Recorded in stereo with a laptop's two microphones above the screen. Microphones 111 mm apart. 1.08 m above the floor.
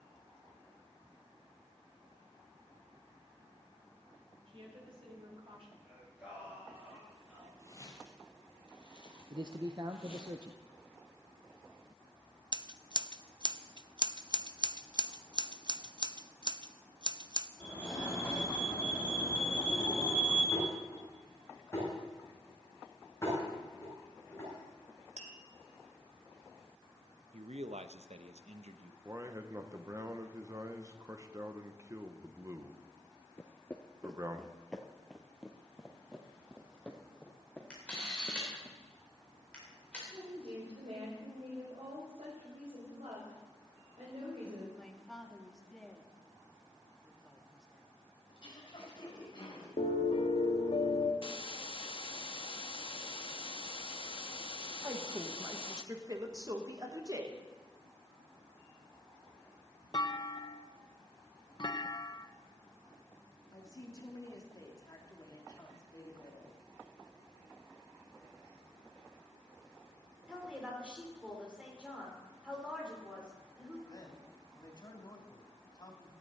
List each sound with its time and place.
4.5 s a woman speaking: 55° right (ahead or behind), 5.5 m
5.8 s singing: 10° right (ahead or behind), 8.5 m
7.6 s footsteps: 30° left (ahead or behind), 2 m; by 10.3 s 60° left (ahead or behind), 2.0 m
9.3 s a man speaking: 40° right (ahead or behind), 0.7 m
12.5 s scissors: 40° right (ahead or behind), 0.6 m
17.6 s a fire alarm: 15° left (ahead or behind), 4.5 m
20.5 s dishes clattering: 25° left (ahead or behind), 9.5 m
25.2 s tapping: 85° right, 1.5 m
27.3 s a man speaking: 80° right, 0.7 m
29.1 s a man speaking: 25° right (ahead or behind), 0.9 m
33.4 s footsteps: 15° left (ahead or behind), 1.3 m; by 38.7 s 15° right (ahead or behind), 3.5 m
37.7 s a camera shutter: 10° left (ahead or behind), 4 m
40.1 s a woman speaking: 75° right (ahead or behind), 5.5 m
44.7 s a man speaking: 5° left (ahead or behind), 2.5 m
48.3 s throat clearing: 45° left (ahead or behind), 4 m
49.8 s a piano: 70° left (ahead or behind), 1.2 m
51.2 s a hiss: 50° left (ahead or behind), 0.7 m
54.8 s a woman speaking: 30° right (ahead or behind), 1.4 m
59.9 s a clunk: 40° left (ahead or behind), 0.5 m
63.5 s a woman speaking: 35° left (ahead or behind), 1.9 m
70.3 s a woman speaking: 10° right (ahead or behind), 3.5 m
73.9 s a man speaking: 40° left (ahead or behind), 3 m